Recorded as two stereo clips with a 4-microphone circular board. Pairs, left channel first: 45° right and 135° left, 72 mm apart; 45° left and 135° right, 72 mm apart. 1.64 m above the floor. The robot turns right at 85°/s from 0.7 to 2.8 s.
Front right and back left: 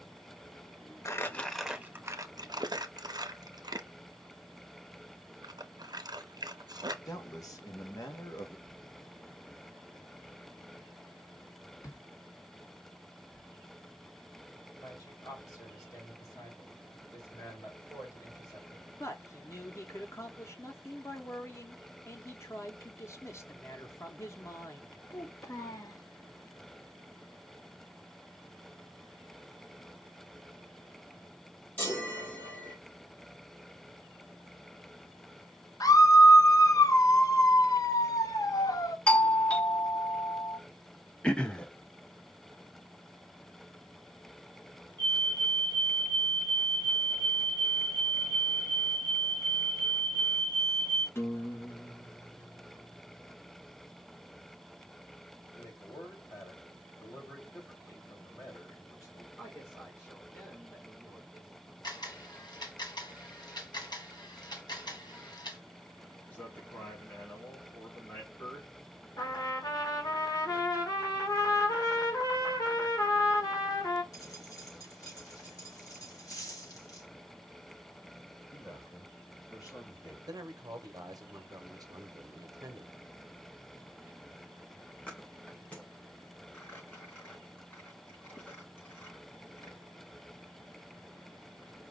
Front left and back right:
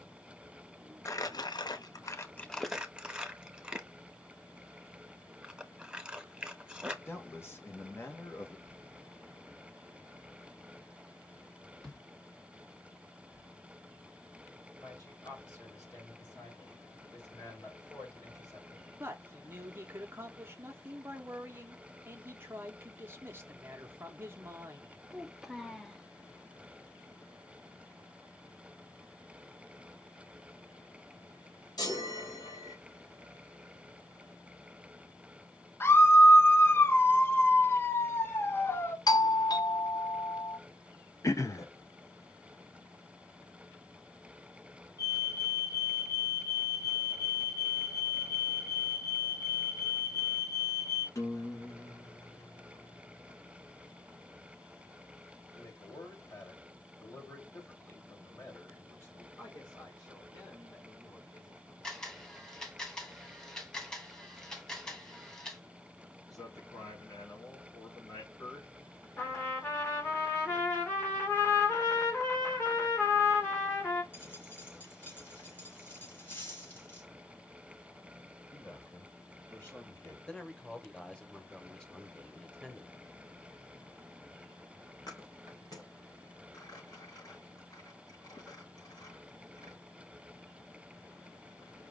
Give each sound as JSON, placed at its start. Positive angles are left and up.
{"t": 1.1, "sound": "crumpling", "azimuth_deg": 0, "distance_m": 0.6}
{"t": 7.1, "sound": "a man speaking", "azimuth_deg": -10, "distance_m": 1.2}
{"t": 8.7, "sound": "a thud", "azimuth_deg": -30, "distance_m": 2.0}
{"t": 14.8, "sound": "a man speaking", "azimuth_deg": 0, "distance_m": 3.5}
{"t": 18.9, "sound": "a man speaking", "azimuth_deg": -85, "distance_m": 0.9}
{"t": 25.1, "sound": "a child speaking", "azimuth_deg": -50, "distance_m": 1.0}
{"t": 31.8, "sound": "a chime", "azimuth_deg": 15, "distance_m": 3.0}
{"t": 35.8, "sound": "a scream", "azimuth_deg": -10, "distance_m": 0.7}
{"t": 39.1, "sound": "a doorbell", "azimuth_deg": 30, "distance_m": 0.5}
{"t": 41.2, "sound": "throat clearing", "azimuth_deg": 25, "distance_m": 0.6}
{"t": 45.0, "sound": "a fire alarm", "azimuth_deg": 25, "distance_m": 2.5}
{"t": 51.1, "sound": "a guitar", "azimuth_deg": 5, "distance_m": 1.4}
{"t": 55.5, "sound": "a man speaking", "azimuth_deg": -5, "distance_m": 3.0}
{"t": 59.4, "sound": "a woman speaking", "azimuth_deg": 10, "distance_m": 2.0}
{"t": 61.8, "sound": "a camera shutter", "azimuth_deg": -35, "distance_m": 1.7}
{"t": 66.3, "sound": "a man speaking", "azimuth_deg": 15, "distance_m": 3.0}
{"t": 69.2, "sound": "a trumpet", "azimuth_deg": -15, "distance_m": 1.7}
{"t": 74.1, "sound": "a dropped coin", "azimuth_deg": -15, "distance_m": 3.5}
{"t": 78.5, "sound": "a man speaking", "azimuth_deg": -10, "distance_m": 3.5}
{"t": 80.3, "sound": "a man speaking", "azimuth_deg": 120, "distance_m": 0.9}
{"t": 85.1, "sound": "a thud", "azimuth_deg": 25, "distance_m": 2.5}
{"t": 86.5, "sound": "crumpling", "azimuth_deg": 20, "distance_m": 3.5}